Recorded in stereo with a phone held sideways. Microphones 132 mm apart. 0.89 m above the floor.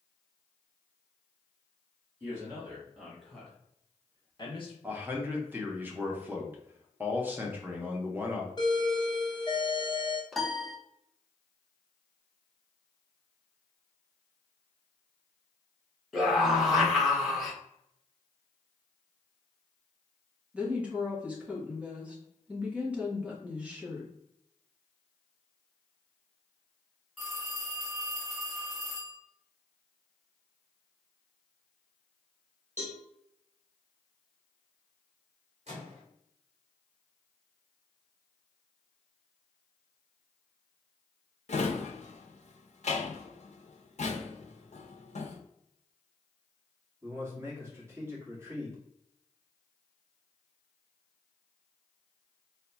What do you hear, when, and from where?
2.2 s a man speaking: 20° right (ahead or behind), 1.5 m; by 4.7 s 40° left (ahead or behind), 1.2 m
4.8 s a man speaking: 15° right (ahead or behind), 0.8 m
8.6 s a doorbell: 35° left (ahead or behind), 0.8 m
10.3 s a piano: centre (ahead or behind), 0.6 m
16.1 s a scream: centre (ahead or behind), 1.4 m
20.5 s a woman speaking: 10° right (ahead or behind), 1.1 m
27.2 s a phone ringing: centre (ahead or behind), 1.8 m
32.8 s a cowbell: 65° right (ahead or behind), 1.6 m
35.7 s a microwave: 55° right (ahead or behind), 1.2 m
41.5 s a drawer: 60° left (ahead or behind), 0.7 m
47.0 s a man speaking: 20° right (ahead or behind), 1.6 m